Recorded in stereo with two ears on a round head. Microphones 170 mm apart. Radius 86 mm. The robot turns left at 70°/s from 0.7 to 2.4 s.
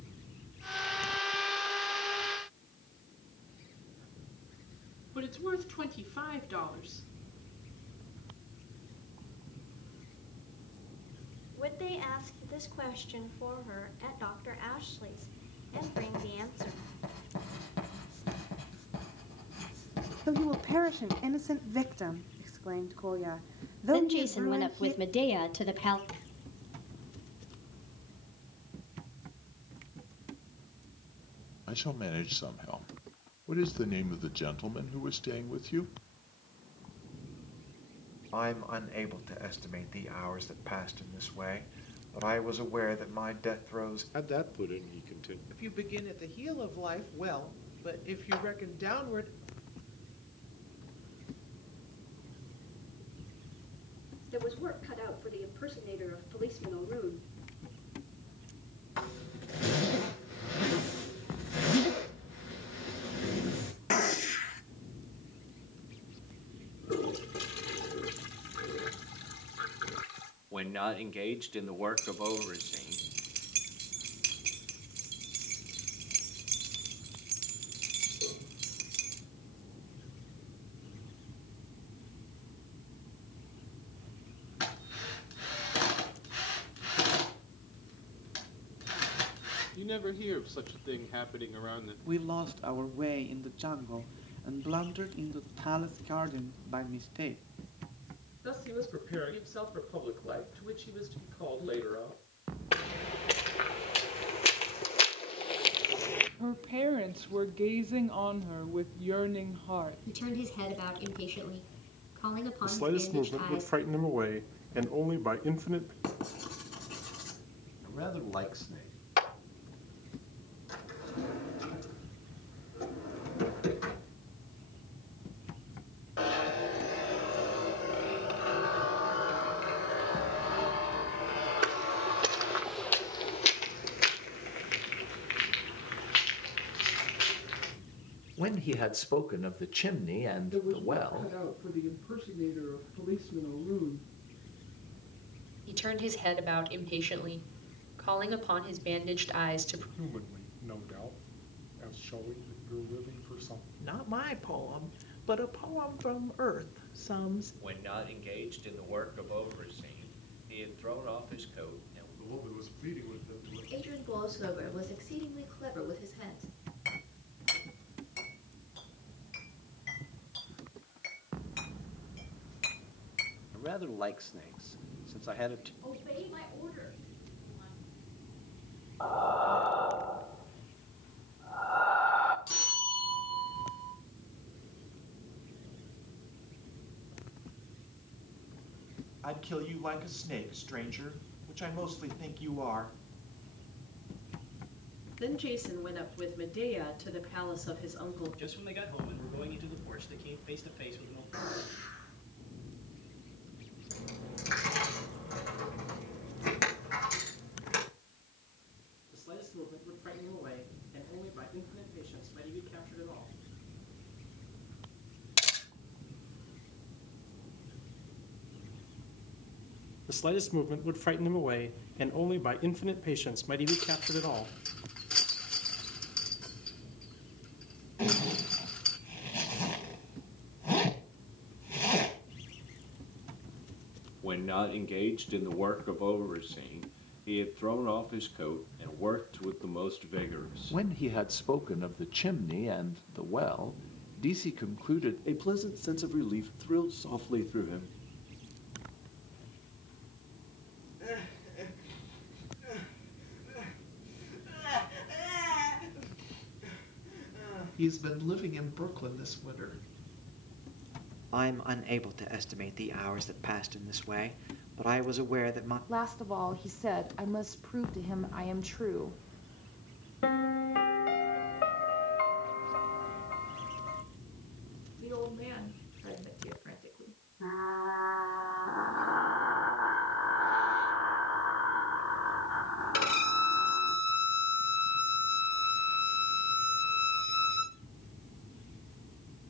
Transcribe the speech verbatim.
But it's worth twenty-five dollars. Would they ask this question for her at Doctor Ashley's and bring the answer? Though he will perish an innocent victim, exclaimed Kolya. Though then Jason went up with Medea to the palace. I shall manage somehow. What is the name of the gentleman who was staying with you? I'm unable to estimate the hours that passed in this way, but I was aware that my death throes... At that pudding, he continued. If you begin at the heel of life, well, but if you reckon downward... There was work cut out for the impersonator of Policeman O'Roon. When not engaged in the work of overseeing. You never hear of such a thing happening around the... We lost our way in the jungle and blundered into the palace garden by mistake. Thus he was preparing himself for public life, to which he was to be called later on. Her parents were gazing on her with yearning hearts. He turned his head about impatiently, calling upon the slightest movement eyes. Would frighten him away, and only by infinite... I rather like snakes. When he had spoken of the chimney and the well, cut out for the impersonator of Policeman O'Roon. He turned his head about impatiently, calling upon his bandaged eyes to... Humanly, no doubt, as showing that you're living for something. Not my poem, but a poem from Earth, some's... When not engaged in the work of overseeing, he had thrown off his coat and... The woman was pleading with him to... Adrian Bolsover was exceedingly clever with his heads. I rather like snakes, since I had a... T Obey my order. I'd kill you like a snake, stranger, which I mostly think you are. Then Jason went up with Medea to the palace of his uncle. Just when they got home and were going into the porch, they came face to face with an old... movement would frighten him away, and only by infinite patience might he be captured at all. The slightest movement would frighten him away, and only by infinite patience might he be captured at all. When not engaged in the work of overseeing, he had thrown off his coat and worked with the most vigorous. When he had spoken of the chimney and the well, Deasy concluded a pleasant sense of relief thrilled softly through him. He's been living in Brooklyn this winter. I'm unable to estimate the hours that passed in this way, but I was aware that my... Last of all, he said, I must prove to him I am true. The old man, cried Medea frantically.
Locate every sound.
5.2 s a woman speaking: 60° left (ahead or behind), 5 m
11.6 s a woman speaking: 65° left (ahead or behind), 1.9 m
15.8 s writing: 65° left (ahead or behind), 9.5 m
20.3 s a woman speaking: 20° right (ahead or behind), 0.8 m
23.9 s a woman speaking: 30° left (ahead or behind), 1.2 m
26.1 s tapping: 5° left (ahead or behind), 4 m
31.7 s a man speaking: 25° left (ahead or behind), 0.6 m
38.3 s a man speaking: 10° left (ahead or behind), 1.8 m
44.1 s a man speaking: 50° left (ahead or behind), 0.9 m
45.5 s a woman speaking: 45° left (ahead or behind), 1.6 m
48.3 s a clap: 65° left (ahead or behind), 2 m
54.3 s a woman speaking: 60° left (ahead or behind), 7 m
59.0 s a zipper: 80° left, 8 m
63.9 s a gunshot: 40° left (ahead or behind), 0.6 m
66.8 s a toilet flushing: 55° left (ahead or behind), 1.4 m
70.5 s a man speaking: 5° right (ahead or behind), 1.3 m
72.0 s keys jangling: 55° right (ahead or behind), 3 m
78.2 s a cowbell: 60° left (ahead or behind), 7 m
84.6 s a drill: 70° left (ahead or behind), 5.5 m
89.8 s a man speaking: 20° left (ahead or behind), 1.0 m
92.0 s a man speaking: 30° right (ahead or behind), 0.8 m
98.4 s a woman speaking: 80° left, 8.5 m
102.7 s footsteps: 35° left (ahead or behind), 3 m; by 106.3 s 5° left (ahead or behind), 0.5 m
106.4 s a woman speaking: 30° right (ahead or behind), 0.8 m
110.1 s a woman speaking: 35° left (ahead or behind), 4.5 m
112.6 s a man speaking: 15° right (ahead or behind), 0.8 m
116.0 s writing: 60° left (ahead or behind), 4.5 m
117.8 s a man speaking: 20° left (ahead or behind), 3.5 m
119.2 s a clap: 45° left (ahead or behind), 1.4 m
120.7 s a drawer: 70° left (ahead or behind), 9.5 m
126.2 s a zipper: 65° left (ahead or behind), 2 m
131.6 s footsteps: 45° right (ahead or behind), 1.5 m; by 137.7 s 80° left, 5 m
138.4 s a man speaking: 50° left (ahead or behind), 1.7 m
140.5 s a woman speaking: 80° left, 7.5 m
145.7 s a woman speaking: 40° right (ahead or behind), 2 m
150.0 s a man speaking: 10° left (ahead or behind), 3 m
153.8 s a woman speaking: 50° left (ahead or behind), 1.4 m
157.6 s a man speaking: 40° right (ahead or behind), 3 m
162.2 s a man speaking: 55° left (ahead or behind), 5.5 m
163.7 s a woman speaking: 65° left (ahead or behind), 7.5 m
166.8 s a clink: 70° left (ahead or behind), 8 m
173.5 s a man speaking: 5° left (ahead or behind), 1.2 m
175.8 s a woman speaking: 35° left (ahead or behind), 5 m
179.0 s breathing: 10° left (ahead or behind), 1.4 m
182.5 s a bell: 55° left (ahead or behind), 8.5 m
189.2 s a man speaking: centre (ahead or behind), 3.5 m
195.2 s a woman speaking: 65° left (ahead or behind), 6.5 m
198.4 s a man speaking: 55° left (ahead or behind), 4.5 m
201.3 s a gunshot: 65° left (ahead or behind), 5.5 m
203.9 s a dropped coin: 55° left (ahead or behind), 9 m
209.1 s a man speaking: 60° left (ahead or behind), 5 m
215.4 s a camera shutter: 35° left (ahead or behind), 1.7 m
220.1 s a man speaking: 40° left (ahead or behind), 0.9 m
223.7 s a rattle: 5° left (ahead or behind), 0.6 m
228.0 s a zipper: 15° left (ahead or behind), 3.5 m
234.2 s a man speaking: 25° left (ahead or behind), 1.0 m
240.7 s a man speaking: 25° left (ahead or behind), 0.8 m
245.2 s a man speaking: 30° left (ahead or behind), 1.1 m
251.0 s crying: 50° left (ahead or behind), 4.5 m
257.8 s a woman speaking: 35° left (ahead or behind), 4.5 m
261.3 s a man speaking: 45° right (ahead or behind), 1.0 m
265.9 s a woman speaking: 5° right (ahead or behind), 0.9 m
270.2 s a piano: 55° left (ahead or behind), 0.8 m
275.0 s a woman speaking: 70° left (ahead or behind), 7 m
277.4 s frying: 80° left, 9 m
282.9 s a violin: 55° left (ahead or behind), 2.5 m